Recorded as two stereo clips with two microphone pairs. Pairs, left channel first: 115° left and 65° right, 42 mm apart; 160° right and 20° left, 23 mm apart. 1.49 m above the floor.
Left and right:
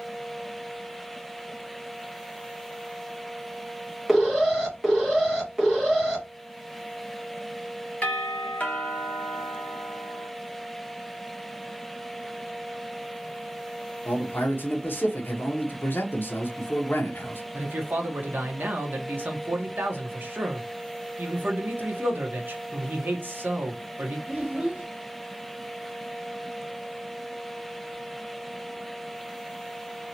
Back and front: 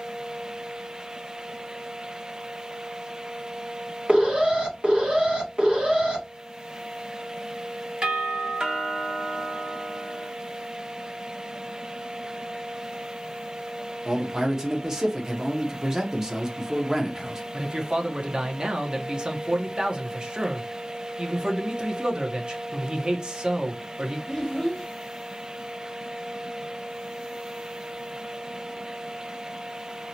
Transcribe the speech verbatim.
All the pirates in the Pacific have only to present themselves before Granite House. But if your father were to die now, there'd be some forty thousand for sure. Even for Dmitri Fyodorovich, whom he hates so, or he... Mm-hmm.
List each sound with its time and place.
4.1 s an alarm: 15° left, 1.5 m
8.0 s a doorbell: 60° left, 1.3 m
14.1 s a man speaking: 80° left, 1.0 m
17.5 s a man speaking: 30° right, 1.0 m
24.3 s a child speaking: 105° right, 1.1 m